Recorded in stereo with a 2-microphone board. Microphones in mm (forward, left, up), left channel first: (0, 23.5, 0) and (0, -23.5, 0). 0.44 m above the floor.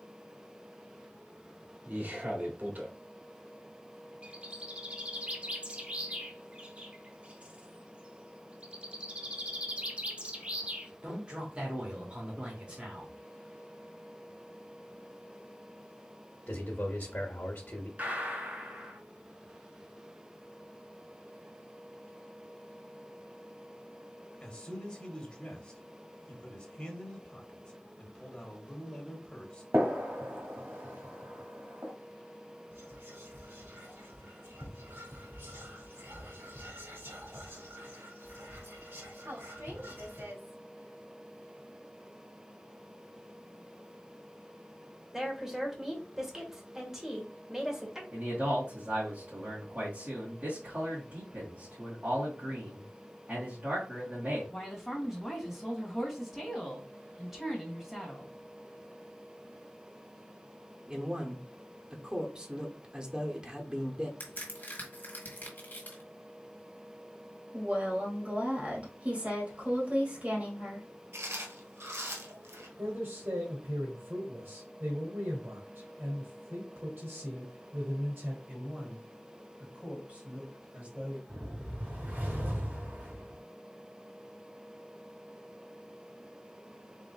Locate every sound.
1.9 s a man speaking: 40° right (ahead or behind), 1.6 m
4.2 s a bird: 25° right (ahead or behind), 0.8 m
11.0 s a man speaking: 25° right (ahead or behind), 1.7 m
16.5 s a man speaking: 45° left (ahead or behind), 1.0 m
18.0 s a gunshot: 35° right (ahead or behind), 1.3 m
24.4 s a man speaking: 25° left (ahead or behind), 1.0 m
29.7 s a gunshot: 60° right (ahead or behind), 1.3 m
32.7 s whispering: 55° right (ahead or behind), 1.6 m
39.2 s a woman speaking: 60° right (ahead or behind), 2 m
45.1 s a woman speaking: 10° right (ahead or behind), 1.7 m
48.1 s a man speaking: 40° right (ahead or behind), 2 m
54.5 s a woman speaking: 5° right (ahead or behind), 2 m
60.9 s a man speaking: 20° right (ahead or behind), 0.8 m
64.2 s a crack: 45° left (ahead or behind), 1.6 m
67.5 s a woman speaking: 30° right (ahead or behind), 2 m
71.1 s chewing: 80° right, 1.3 m
72.8 s a man speaking: 55° right (ahead or behind), 1.5 m
78.5 s a man speaking: 30° right (ahead or behind), 2.5 m
81.3 s a whoosh: 50° right (ahead or behind), 3 m